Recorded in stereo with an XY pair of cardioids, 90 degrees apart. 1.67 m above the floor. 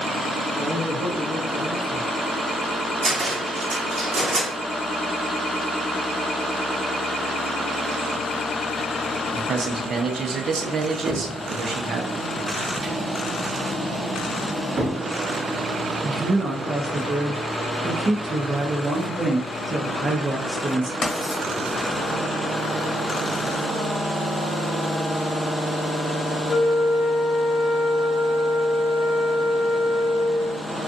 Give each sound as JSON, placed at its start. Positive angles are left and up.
{"t": 0.6, "sound": "a man speaking", "azimuth_deg": -65, "distance_m": 1.3}
{"t": 3.0, "sound": "a cupboard door", "azimuth_deg": -55, "distance_m": 1.0}
{"t": 9.3, "sound": "a man speaking", "azimuth_deg": -65, "distance_m": 0.7}
{"t": 11.1, "sound": "a cupboard door", "azimuth_deg": -50, "distance_m": 1.0}
{"t": 16.0, "sound": "a woman speaking", "azimuth_deg": -35, "distance_m": 0.8}
{"t": 21.0, "sound": "writing", "azimuth_deg": 55, "distance_m": 1.1}
{"t": 26.5, "sound": "a flute", "azimuth_deg": 50, "distance_m": 0.6}